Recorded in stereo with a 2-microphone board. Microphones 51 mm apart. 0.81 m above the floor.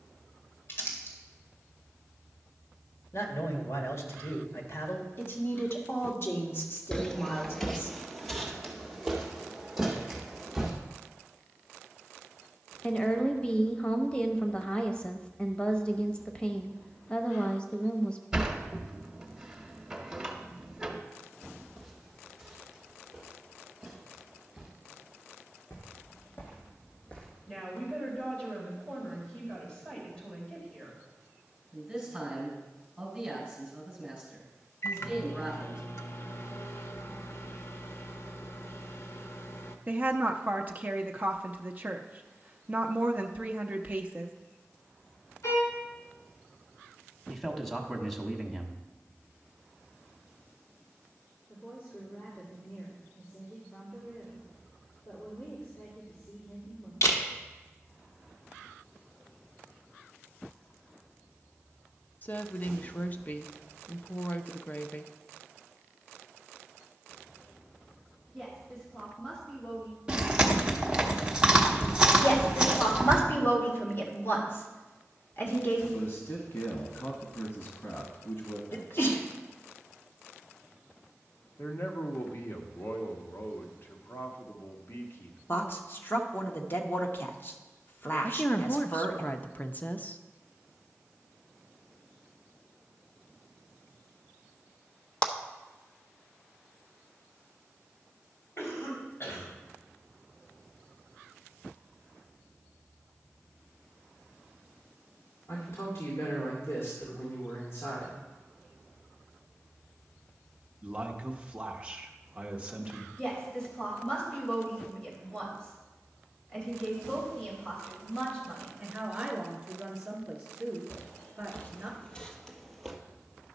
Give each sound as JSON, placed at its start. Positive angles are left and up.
{"t": 0.7, "sound": "crumpling", "side_deg": 45, "distance_m": 1.7}
{"t": 3.1, "sound": "a man speaking", "side_deg": 60, "distance_m": 1.4}
{"t": 5.2, "sound": "a woman speaking", "side_deg": 50, "distance_m": 1.7}
{"t": 6.9, "sound": "footsteps", "side_deg": 15, "distance_m": 0.8}
{"t": 12.8, "sound": "a woman speaking", "side_deg": 20, "distance_m": 0.9}
{"t": 18.3, "sound": "a sliding door", "side_deg": -15, "distance_m": 1.1}
{"t": 21.8, "sound": "footsteps", "side_deg": -5, "distance_m": 1.9}
{"t": 25.7, "sound": "footsteps", "side_deg": 55, "distance_m": 2.0}
{"t": 27.5, "sound": "a woman speaking", "side_deg": 15, "distance_m": 4.0}
{"t": 31.7, "sound": "a man speaking", "side_deg": -15, "distance_m": 4.5}
{"t": 34.8, "sound": "a microwave", "side_deg": 60, "distance_m": 0.6}
{"t": 39.9, "sound": "a woman speaking", "side_deg": -30, "distance_m": 0.5}
{"t": 45.4, "sound": "a violin", "side_deg": 80, "distance_m": 2.5}
{"t": 47.3, "sound": "a man speaking", "side_deg": 5, "distance_m": 1.0}
{"t": 51.5, "sound": "a woman speaking", "side_deg": 45, "distance_m": 2.5}
{"t": 57.0, "sound": "a camera shutter", "side_deg": 70, "distance_m": 1.1}
{"t": 62.2, "sound": "a woman speaking", "side_deg": 30, "distance_m": 0.5}
{"t": 68.3, "sound": "a woman speaking", "side_deg": 15, "distance_m": 1.7}
{"t": 70.1, "sound": "chewing", "side_deg": -20, "distance_m": 1.0}
{"t": 72.2, "sound": "a woman speaking", "side_deg": 45, "distance_m": 1.9}
{"t": 75.9, "sound": "a man speaking", "side_deg": 55, "distance_m": 1.3}
{"t": 78.7, "sound": "a sneeze", "side_deg": 50, "distance_m": 1.7}
{"t": 81.6, "sound": "a man speaking", "side_deg": 45, "distance_m": 1.1}
{"t": 85.5, "sound": "a woman speaking", "side_deg": 45, "distance_m": 1.0}
{"t": 88.2, "sound": "a woman speaking", "side_deg": 30, "distance_m": 0.5}
{"t": 95.2, "sound": "a clap", "side_deg": 20, "distance_m": 0.7}
{"t": 98.6, "sound": "a cough", "side_deg": 50, "distance_m": 4.0}
{"t": 105.5, "sound": "a man speaking", "side_deg": 60, "distance_m": 2.0}
{"t": 110.8, "sound": "a man speaking", "side_deg": -25, "distance_m": 1.0}
{"t": 113.2, "sound": "a woman speaking", "side_deg": 15, "distance_m": 3.5}
{"t": 118.8, "sound": "a woman speaking", "side_deg": -30, "distance_m": 2.0}
{"t": 120.9, "sound": "footsteps", "side_deg": 45, "distance_m": 1.7}